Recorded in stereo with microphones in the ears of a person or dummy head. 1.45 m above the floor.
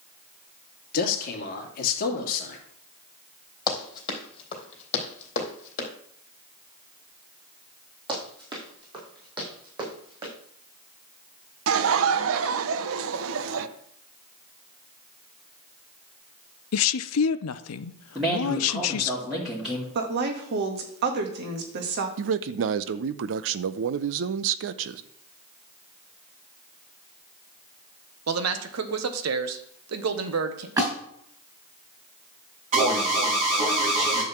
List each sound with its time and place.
0.9 s a man speaking: 55° left (ahead or behind), 2.5 m
3.7 s running footsteps: 25° left (ahead or behind), 3 m; by 5.9 s 50° left (ahead or behind), 3 m
8.1 s running footsteps: 35° right (ahead or behind), 3.5 m; by 10.3 s 30° right (ahead or behind), 5 m
11.7 s laughter: 70° right (ahead or behind), 0.9 m
16.7 s a woman speaking: 80° left, 0.7 m
18.1 s a man speaking: centre (ahead or behind), 2.5 m
19.9 s a woman speaking: 65° right (ahead or behind), 1.7 m
22.2 s a man speaking: 70° right (ahead or behind), 0.6 m
28.3 s a man speaking: 75° right (ahead or behind), 1.2 m
30.8 s a splash: 25° right (ahead or behind), 4 m
32.7 s an alarm: 45° right (ahead or behind), 2.5 m